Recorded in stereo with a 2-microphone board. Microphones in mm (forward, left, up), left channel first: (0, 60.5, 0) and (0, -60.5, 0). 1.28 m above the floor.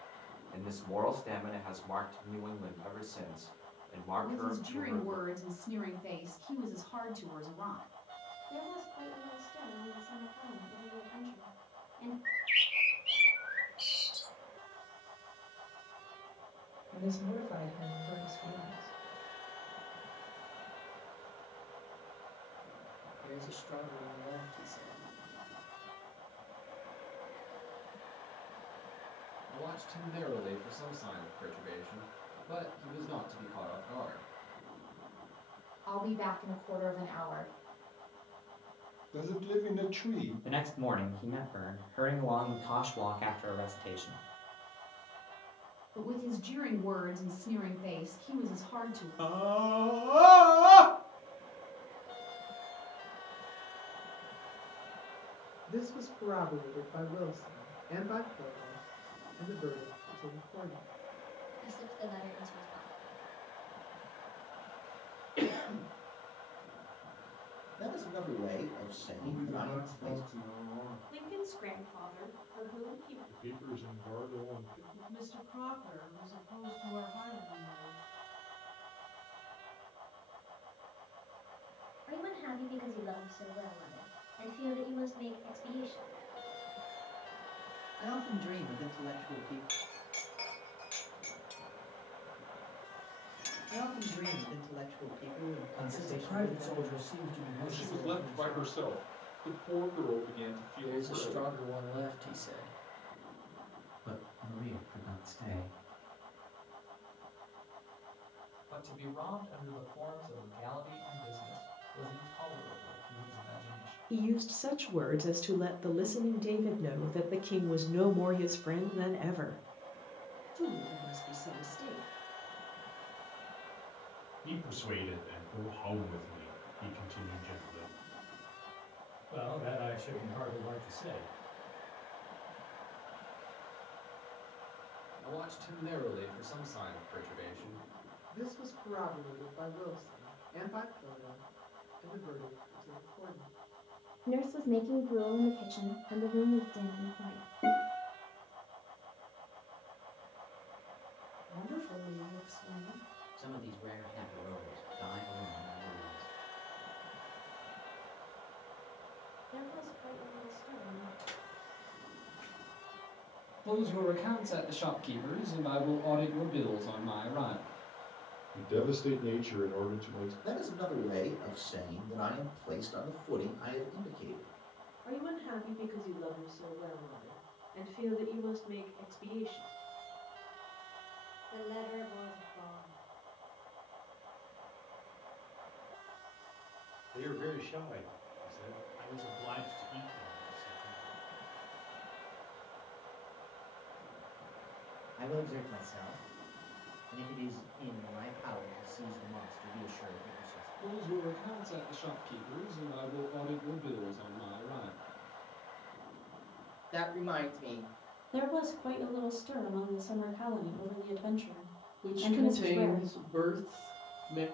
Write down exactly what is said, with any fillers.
And this moral stamina has marked New England ever since, and marked With her. his jeering words and sneering face, he was as hard towards Iran. There was quite a little stone on the summer home in your country, and and this mortified him and hurt his feelings. There is a struggle on the left, he said. I watched him narrowly for some sign of perturbation, but he was not to be caught off guard. I'll be back in a quarter of an hour. Does it live in a tree? The next morning, he met Vern, hurrying along the posh walk after a recitation. But with his jeering words and sneering face, he was as hard to... Ah! This was corroborated by Wilson and by Portal, and the verdict was recorded. He slipped the letter into his pocket. That is another way of saying that I am pleased. Lincoln's grandfather, for whom he... The papers in Bardo and... Mister Crocker was opposed to our hydrogen move. Are you unhappy because you love him so well, Mother, and feel that you must make expiation? I often dream of intellectual people. I often dream of intellectual people and conversation. Since the private soldier seems to be when she was left by herself, the poor girl began to feel There's a stronger one left, he said. But Maria could not stay. But to be robbed under the forms of legality and business was intolerable to his imagination. He used such words as to let the listening David know that the king was no more his friend than ever. Truly, there must be some mistake. Be persuaded and go home with me, he continued gently. Well, that I shouldn't hardly like to say. I watched him narrowly for some sign of perturbation. This was corroborated by Wilson and by Portal, and the verdict was in accordance. Nurse was making gruel in the kitchen, and the room was dim and quiet. Wonderful, you exclaimed. Some of these rare happy rogues die alone in the woods. There was quite a little stone. Close your accounts at the shopkeeper's, and I will audit your bills on my arrival. You devastate nature in order to make... That is another way of saying that I am placed on the footing I have indicated. Are you unhappy because you love him so well, Mother, and feel that you must make expiation? The letter was gone. They are very shy, he said. I was obliged to eat them, said Hubert. I will exert myself, and if it is in my power to seize the monster, be assured that you shall... Close your accounts at the shopkeeper's, and I will audit your bills on my arrival. That reminds me. There was quite a little stir among the summer colony over the adventure, which and contains births,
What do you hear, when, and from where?
0.5 s a man speaking: 5° left (ahead or behind), 1.0 m
4.2 s a woman speaking: 25° left (ahead or behind), 0.9 m
8.5 s a woman speaking: 75° left (ahead or behind), 0.9 m
12.2 s a bird: 5° right (ahead or behind), 0.6 m
16.9 s a woman speaking: 50° left (ahead or behind), 1.4 m
23.2 s a man speaking: 60° left (ahead or behind), 0.6 m
29.5 s a man speaking: 10° right (ahead or behind), 1.3 m
35.9 s a woman speaking: 25° left (ahead or behind), 1.1 m
39.1 s a man speaking: 70° left (ahead or behind), 0.7 m
40.5 s a man speaking: 60° left (ahead or behind), 0.7 m
46.0 s a woman speaking: 25° left (ahead or behind), 1.1 m
49.2 s a scream: 30° right (ahead or behind), 0.7 m
55.7 s a woman speaking: 70° left (ahead or behind), 1.1 m
61.6 s a woman speaking: 35° left (ahead or behind), 1.3 m
65.4 s a cough: 45° left (ahead or behind), 1.4 m
67.8 s a man speaking: 85° left, 1.1 m
69.2 s a man speaking: 70° left (ahead or behind), 0.6 m
71.1 s a woman speaking: 60° left (ahead or behind), 1.3 m
73.3 s a man speaking: 50° left (ahead or behind), 1.1 m
75.1 s a woman speaking: 50° left (ahead or behind), 1.6 m
82.1 s a woman speaking: 55° left (ahead or behind), 1.5 m
88.0 s a man speaking: 35° left (ahead or behind), 1.4 m
89.7 s a clink: 10° left (ahead or behind), 0.7 m
93.7 s a man speaking: 70° left (ahead or behind), 1.0 m
95.8 s a man speaking: 20° left (ahead or behind), 1.2 m
97.6 s a man speaking: 55° left (ahead or behind), 0.9 m
100.8 s a man speaking: 50° right (ahead or behind), 0.6 m
104.0 s a man speaking: 55° left (ahead or behind), 1.4 m
108.7 s a man speaking: 50° left (ahead or behind), 1.4 m
114.1 s a woman speaking: 15° right (ahead or behind), 0.6 m
120.5 s a woman speaking: centre (ahead or behind), 0.6 m
124.4 s a man speaking: 45° left (ahead or behind), 1.4 m
129.3 s a man speaking: 50° left (ahead or behind), 1.5 m
135.2 s a man speaking: 60° left (ahead or behind), 1.0 m
138.3 s a woman speaking: 40° left (ahead or behind), 1.0 m
144.3 s a woman speaking: 75° left (ahead or behind), 0.5 m
147.6 s a guitar: 35° left (ahead or behind), 0.9 m
151.5 s a woman speaking: 40° left (ahead or behind), 0.9 m
153.4 s a man speaking: 45° left (ahead or behind), 1.2 m
159.5 s a woman speaking: 65° left (ahead or behind), 1.1 m
161.2 s crushing: 50° left (ahead or behind), 1.0 m
163.7 s a man speaking: 70° left (ahead or behind), 1.2 m
168.5 s a man speaking: 45° left (ahead or behind), 0.9 m
170.4 s a man speaking: 40° left (ahead or behind), 1.1 m
175.1 s a woman speaking: 70° left (ahead or behind), 0.8 m
181.5 s a woman speaking: 65° left (ahead or behind), 0.8 m
187.1 s a man speaking: 5° right (ahead or behind), 1.0 m
189.0 s a man speaking: 40° left (ahead or behind), 1.4 m
195.2 s a man speaking: 20° right (ahead or behind), 0.8 m
200.8 s a man speaking: 65° left (ahead or behind), 1.2 m
206.9 s a woman speaking: 10° left (ahead or behind), 0.9 m
208.3 s a woman speaking: 45° left (ahead or behind), 1.1 m
212.0 s a woman speaking: 35° right (ahead or behind), 0.6 m